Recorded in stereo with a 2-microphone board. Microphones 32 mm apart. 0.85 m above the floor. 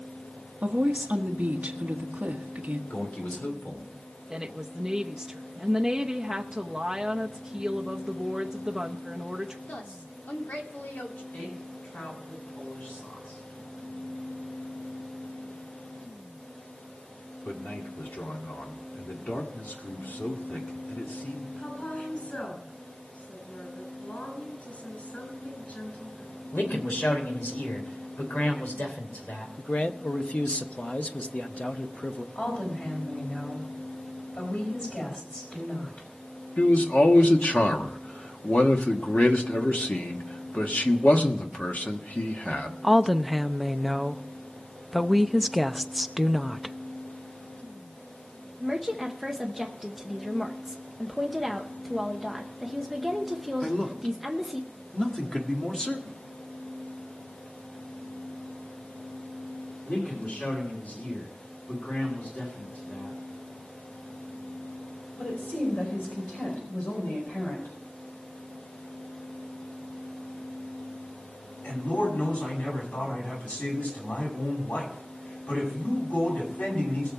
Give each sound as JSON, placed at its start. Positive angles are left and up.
{"t": 0.6, "sound": "a woman speaking", "side_deg": -50, "distance_m": 1.4}
{"t": 2.9, "sound": "a man speaking", "side_deg": 75, "distance_m": 3.5}
{"t": 4.3, "sound": "a woman speaking", "side_deg": -15, "distance_m": 0.7}
{"t": 9.7, "sound": "a woman speaking", "side_deg": 65, "distance_m": 2.0}
{"t": 11.3, "sound": "a woman speaking", "side_deg": 80, "distance_m": 10.0}
{"t": 17.4, "sound": "a man speaking", "side_deg": 75, "distance_m": 1.5}
{"t": 21.6, "sound": "a woman speaking", "side_deg": 45, "distance_m": 6.5}
{"t": 26.5, "sound": "a man speaking", "side_deg": 75, "distance_m": 3.0}
{"t": 29.6, "sound": "a man speaking", "side_deg": 45, "distance_m": 0.7}
{"t": 32.4, "sound": "a woman speaking", "side_deg": 60, "distance_m": 4.0}
{"t": 36.6, "sound": "a man speaking", "side_deg": 55, "distance_m": 1.3}
{"t": 42.8, "sound": "a woman speaking", "side_deg": -5, "distance_m": 0.6}
{"t": 48.6, "sound": "a woman speaking", "side_deg": -10, "distance_m": 0.9}
{"t": 53.6, "sound": "a man speaking", "side_deg": 25, "distance_m": 1.8}
{"t": 59.9, "sound": "a man speaking", "side_deg": 55, "distance_m": 3.0}
{"t": 65.2, "sound": "a woman speaking", "side_deg": 80, "distance_m": 4.5}
{"t": 71.6, "sound": "a man speaking", "side_deg": 60, "distance_m": 8.0}